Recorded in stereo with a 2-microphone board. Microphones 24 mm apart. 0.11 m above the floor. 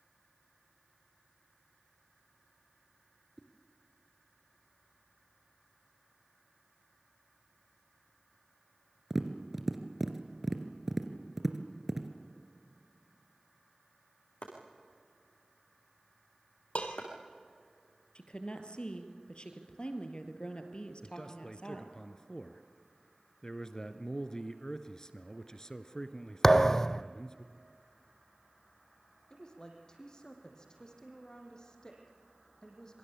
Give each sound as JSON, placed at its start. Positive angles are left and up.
{"t": 3.4, "sound": "a whoosh", "side_deg": 10, "distance_m": 2.0}
{"t": 9.1, "sound": "tapping", "side_deg": -10, "distance_m": 2.0}
{"t": 14.4, "sound": "chopping", "side_deg": 60, "distance_m": 5.5}
{"t": 16.8, "sound": "dishes clattering", "side_deg": 60, "distance_m": 2.5}
{"t": 18.1, "sound": "a woman speaking", "side_deg": 45, "distance_m": 2.5}
{"t": 21.0, "sound": "a man speaking", "side_deg": 30, "distance_m": 1.4}
{"t": 26.4, "sound": "a thud", "side_deg": 20, "distance_m": 0.7}
{"t": 29.3, "sound": "a woman speaking", "side_deg": 30, "distance_m": 4.5}